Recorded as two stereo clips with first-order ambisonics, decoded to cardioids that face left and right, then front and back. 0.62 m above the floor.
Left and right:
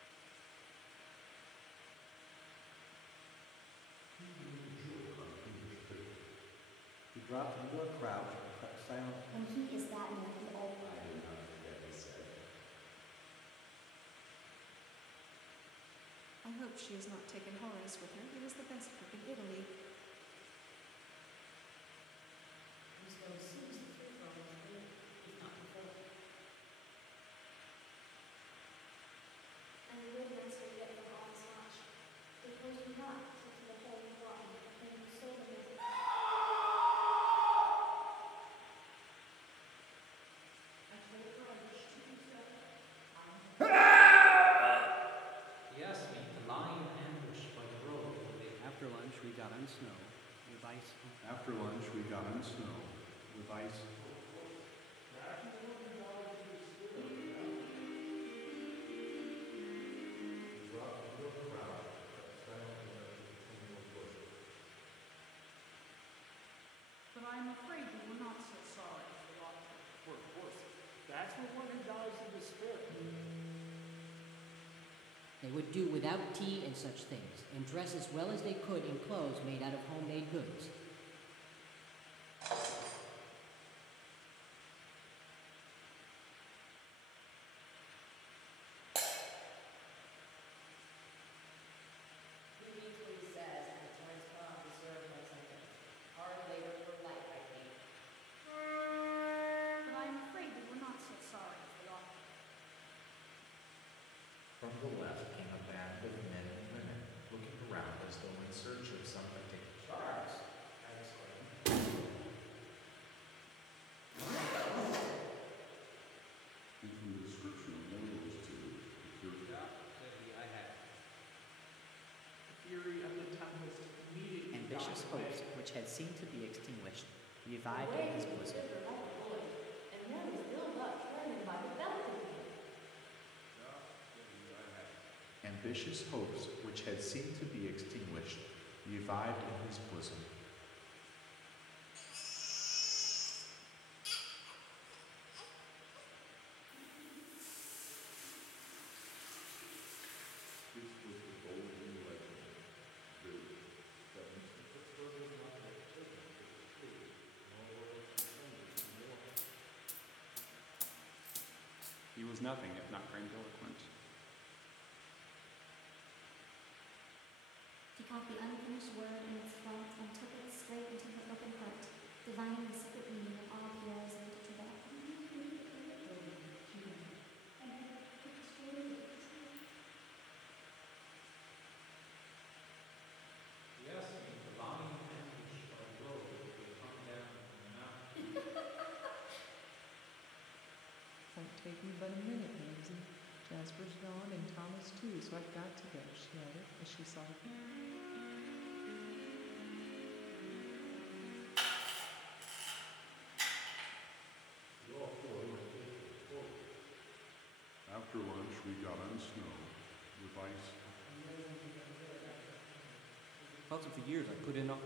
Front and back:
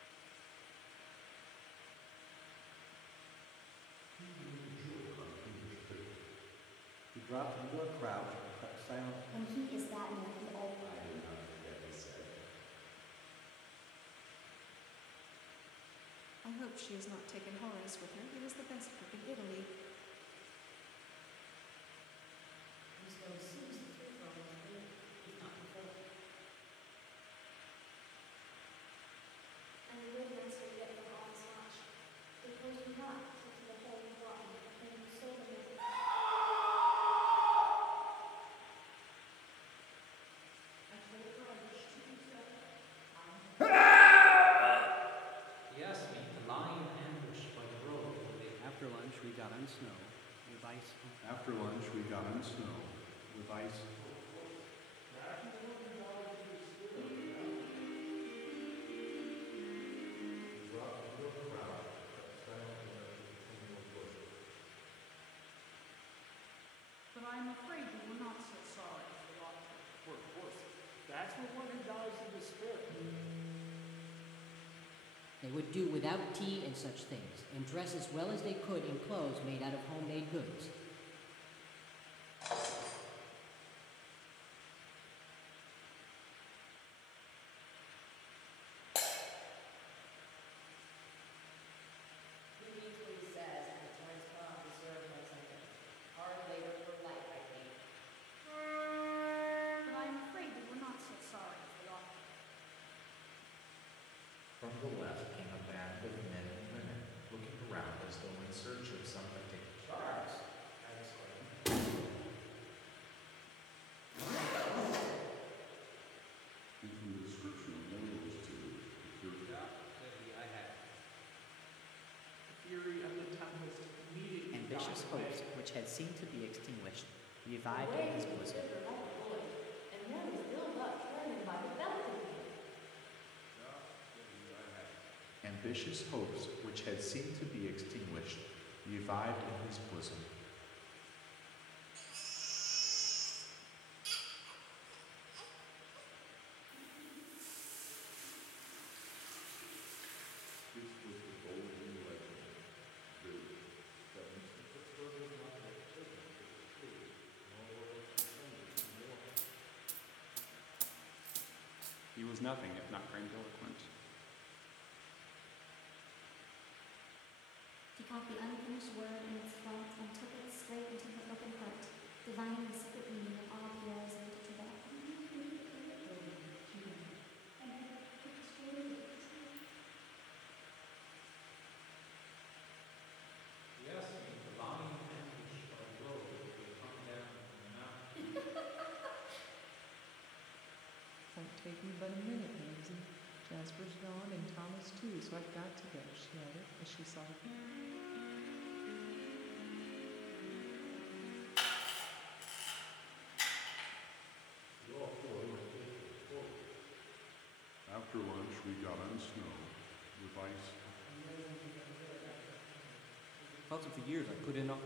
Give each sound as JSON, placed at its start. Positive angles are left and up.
{"t": 4.2, "sound": "a man speaking", "azimuth_deg": -160, "distance_m": 3.5}
{"t": 7.2, "sound": "a man speaking", "azimuth_deg": 130, "distance_m": 1.0}
{"t": 9.3, "sound": "a woman speaking", "azimuth_deg": -105, "distance_m": 1.4}
{"t": 10.8, "sound": "a man speaking", "azimuth_deg": 130, "distance_m": 2.0}
{"t": 16.4, "sound": "a woman speaking", "azimuth_deg": -20, "distance_m": 0.8}
{"t": 22.9, "sound": "a woman speaking", "azimuth_deg": 90, "distance_m": 2.0}
{"t": 29.9, "sound": "a woman speaking", "azimuth_deg": 150, "distance_m": 3.0}
{"t": 35.8, "sound": "a scream", "azimuth_deg": -160, "distance_m": 4.0}
{"t": 40.9, "sound": "a woman speaking", "azimuth_deg": -95, "distance_m": 2.0}
{"t": 43.6, "sound": "a scream", "azimuth_deg": -35, "distance_m": 1.2}
{"t": 45.7, "sound": "a man speaking", "azimuth_deg": -150, "distance_m": 2.0}
{"t": 48.6, "sound": "a man speaking", "azimuth_deg": -130, "distance_m": 0.6}
{"t": 51.2, "sound": "a man speaking", "azimuth_deg": -5, "distance_m": 1.1}
{"t": 54.0, "sound": "a man speaking", "azimuth_deg": 175, "distance_m": 3.5}
{"t": 57.0, "sound": "a piano", "azimuth_deg": -145, "distance_m": 3.5}
{"t": 60.5, "sound": "a man speaking", "azimuth_deg": 0, "distance_m": 2.5}
{"t": 67.2, "sound": "a woman speaking", "azimuth_deg": -125, "distance_m": 1.2}
{"t": 70.1, "sound": "a man speaking", "azimuth_deg": -115, "distance_m": 1.1}
{"t": 72.9, "sound": "a guitar", "azimuth_deg": 150, "distance_m": 3.5}
{"t": 75.4, "sound": "a man speaking", "azimuth_deg": -85, "distance_m": 0.6}
{"t": 82.4, "sound": "a drawer", "azimuth_deg": -65, "distance_m": 1.1}
{"t": 89.0, "sound": "breaking glass", "azimuth_deg": -30, "distance_m": 2.0}
{"t": 92.6, "sound": "a woman speaking", "azimuth_deg": -145, "distance_m": 2.5}
{"t": 98.4, "sound": "a flute", "azimuth_deg": 120, "distance_m": 2.0}
{"t": 99.9, "sound": "a woman speaking", "azimuth_deg": -130, "distance_m": 1.0}
{"t": 104.6, "sound": "a man speaking", "azimuth_deg": 70, "distance_m": 1.8}
{"t": 109.8, "sound": "a man speaking", "azimuth_deg": 155, "distance_m": 3.0}
{"t": 111.7, "sound": "a door slam", "azimuth_deg": -90, "distance_m": 0.8}
{"t": 114.1, "sound": "a zipper", "azimuth_deg": 25, "distance_m": 1.7}
{"t": 116.8, "sound": "a man speaking", "azimuth_deg": 125, "distance_m": 1.3}
{"t": 119.5, "sound": "a man speaking", "azimuth_deg": 125, "distance_m": 1.3}
{"t": 122.5, "sound": "a woman speaking", "azimuth_deg": 155, "distance_m": 1.6}
{"t": 124.5, "sound": "a man speaking", "azimuth_deg": 0, "distance_m": 0.6}
{"t": 127.7, "sound": "a woman speaking", "azimuth_deg": -40, "distance_m": 2.5}
{"t": 133.6, "sound": "a man speaking", "azimuth_deg": -60, "distance_m": 1.1}
{"t": 135.4, "sound": "a man speaking", "azimuth_deg": 35, "distance_m": 0.9}
{"t": 141.9, "sound": "a baby crying", "azimuth_deg": 145, "distance_m": 1.0}
{"t": 146.7, "sound": "a running tap", "azimuth_deg": 165, "distance_m": 2.5}
{"t": 150.7, "sound": "a man speaking", "azimuth_deg": -150, "distance_m": 1.2}
{"t": 154.7, "sound": "a man speaking", "azimuth_deg": -65, "distance_m": 1.6}
{"t": 158.2, "sound": "a dropped coin", "azimuth_deg": 180, "distance_m": 0.6}
{"t": 162.2, "sound": "a man speaking", "azimuth_deg": -10, "distance_m": 0.6}
{"t": 168.0, "sound": "a woman speaking", "azimuth_deg": -60, "distance_m": 1.1}
{"t": 174.8, "sound": "a woman speaking", "azimuth_deg": -175, "distance_m": 4.0}
{"t": 179.6, "sound": "a ringtone", "azimuth_deg": -170, "distance_m": 2.0}
{"t": 183.8, "sound": "a man speaking", "azimuth_deg": 5, "distance_m": 3.5}
{"t": 188.2, "sound": "a giggle", "azimuth_deg": 105, "distance_m": 1.6}
{"t": 191.4, "sound": "a woman speaking", "azimuth_deg": 110, "distance_m": 0.6}
{"t": 197.4, "sound": "a piano", "azimuth_deg": 0, "distance_m": 2.0}
{"t": 201.6, "sound": "a camera shutter", "azimuth_deg": -25, "distance_m": 3.5}
{"t": 204.8, "sound": "a man speaking", "azimuth_deg": -30, "distance_m": 1.7}
{"t": 207.9, "sound": "a man speaking", "azimuth_deg": 15, "distance_m": 0.8}
{"t": 211.0, "sound": "a woman speaking", "azimuth_deg": -160, "distance_m": 2.5}
{"t": 213.7, "sound": "a man speaking", "azimuth_deg": -80, "distance_m": 0.7}